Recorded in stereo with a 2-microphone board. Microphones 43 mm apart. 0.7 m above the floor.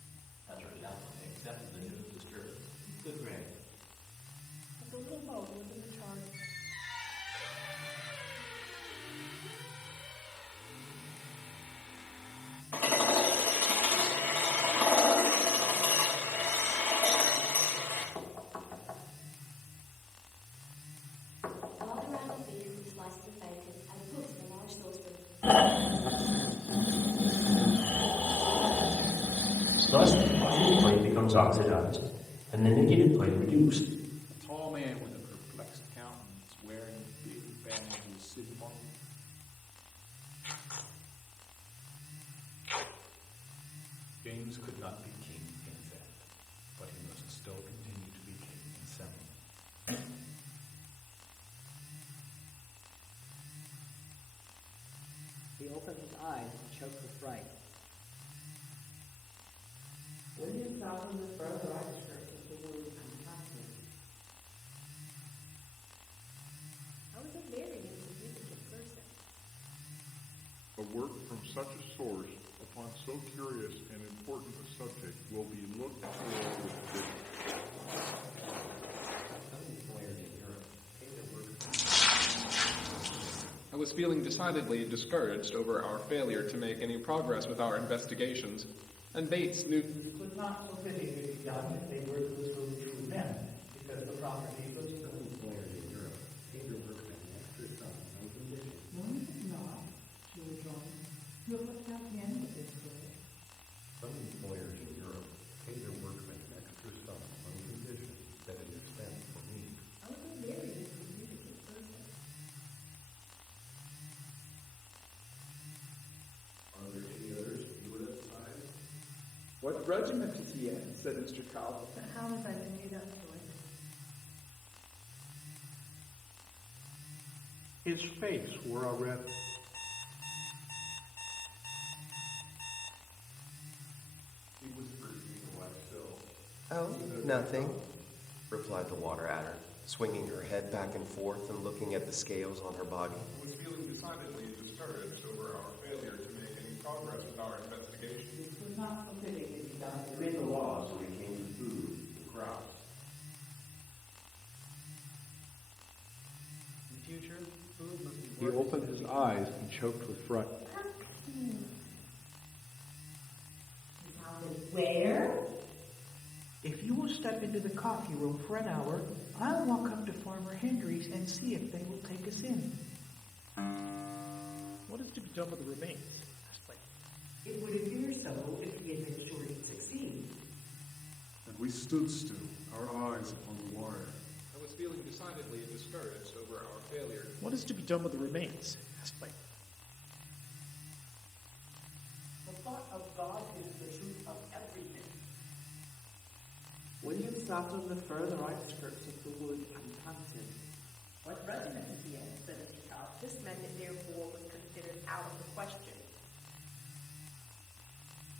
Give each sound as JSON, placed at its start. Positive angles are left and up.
{"t": 0.5, "sound": "a man speaking", "side_deg": 20, "distance_m": 4.5}
{"t": 4.8, "sound": "a woman speaking", "side_deg": 60, "distance_m": 2.0}
{"t": 6.3, "sound": "a squeak", "side_deg": -15, "distance_m": 0.5}
{"t": 12.7, "sound": "hammering", "side_deg": 50, "distance_m": 3.0}
{"t": 18.1, "sound": "knocking", "side_deg": 50, "distance_m": 0.9}
{"t": 21.8, "sound": "a woman speaking", "side_deg": -15, "distance_m": 4.5}
{"t": 25.4, "sound": "snoring", "side_deg": 45, "distance_m": 1.3}
{"t": 29.9, "sound": "a man speaking", "side_deg": -15, "distance_m": 3.5}
{"t": 34.3, "sound": "a man speaking", "side_deg": -5, "distance_m": 1.6}
{"t": 37.7, "sound": "tearing paper", "side_deg": 30, "distance_m": 0.9}
{"t": 44.2, "sound": "a man speaking", "side_deg": -5, "distance_m": 1.8}
{"t": 49.9, "sound": "a thud", "side_deg": -45, "distance_m": 2.0}
{"t": 55.6, "sound": "a man speaking", "side_deg": 10, "distance_m": 0.8}
{"t": 60.4, "sound": "a woman speaking", "side_deg": 45, "distance_m": 4.0}
{"t": 67.1, "sound": "a woman speaking", "side_deg": 10, "distance_m": 1.4}
{"t": 70.8, "sound": "a man speaking", "side_deg": -25, "distance_m": 0.8}
{"t": 76.0, "sound": "footsteps", "side_deg": 10, "distance_m": 4.5}
{"t": 79.5, "sound": "a man speaking", "side_deg": 20, "distance_m": 3.0}
{"t": 81.6, "sound": "a splash", "side_deg": 15, "distance_m": 1.5}
{"t": 83.7, "sound": "a man speaking", "side_deg": 20, "distance_m": 0.9}
{"t": 89.9, "sound": "a man speaking", "side_deg": 50, "distance_m": 4.0}
{"t": 95.0, "sound": "a man speaking", "side_deg": -45, "distance_m": 5.0}
{"t": 98.9, "sound": "a woman speaking", "side_deg": 35, "distance_m": 5.5}
{"t": 104.0, "sound": "a man speaking", "side_deg": -35, "distance_m": 2.5}
{"t": 110.0, "sound": "a woman speaking", "side_deg": 60, "distance_m": 1.9}
{"t": 116.7, "sound": "a man speaking", "side_deg": 60, "distance_m": 3.0}
{"t": 119.6, "sound": "a woman speaking", "side_deg": 55, "distance_m": 1.6}
{"t": 122.0, "sound": "a woman speaking", "side_deg": 45, "distance_m": 3.5}
{"t": 127.8, "sound": "a man speaking", "side_deg": -35, "distance_m": 1.2}
{"t": 129.3, "sound": "an alarm clock", "side_deg": 65, "distance_m": 0.7}
{"t": 134.6, "sound": "a man speaking", "side_deg": -15, "distance_m": 5.0}
{"t": 136.7, "sound": "a man speaking", "side_deg": 10, "distance_m": 0.9}
{"t": 143.3, "sound": "a man speaking", "side_deg": 60, "distance_m": 3.0}
{"t": 148.3, "sound": "a man speaking", "side_deg": -5, "distance_m": 5.0}
{"t": 150.1, "sound": "a man speaking", "side_deg": 45, "distance_m": 4.0}
{"t": 156.9, "sound": "a man speaking", "side_deg": 15, "distance_m": 1.0}
{"t": 158.4, "sound": "a man speaking", "side_deg": -25, "distance_m": 0.6}
{"t": 160.5, "sound": "a child speaking", "side_deg": -45, "distance_m": 2.5}
{"t": 164.0, "sound": "a woman speaking", "side_deg": -35, "distance_m": 4.0}
{"t": 166.6, "sound": "a man speaking", "side_deg": 30, "distance_m": 1.2}
{"t": 173.6, "sound": "a guitar", "side_deg": 65, "distance_m": 1.0}
{"t": 174.9, "sound": "a man speaking", "side_deg": 30, "distance_m": 0.7}
{"t": 177.4, "sound": "a woman speaking", "side_deg": -45, "distance_m": 2.5}
{"t": 181.5, "sound": "a man speaking", "side_deg": 5, "distance_m": 1.3}
{"t": 184.5, "sound": "a man speaking", "side_deg": 15, "distance_m": 1.0}
{"t": 187.4, "sound": "a man speaking", "side_deg": -15, "distance_m": 0.5}
{"t": 192.4, "sound": "a man speaking", "side_deg": -15, "distance_m": 4.0}
{"t": 197.0, "sound": "a woman speaking", "side_deg": 60, "distance_m": 1.8}
{"t": 201.2, "sound": "a woman speaking", "side_deg": 40, "distance_m": 3.5}
{"t": 203.2, "sound": "a woman speaking", "side_deg": 15, "distance_m": 2.0}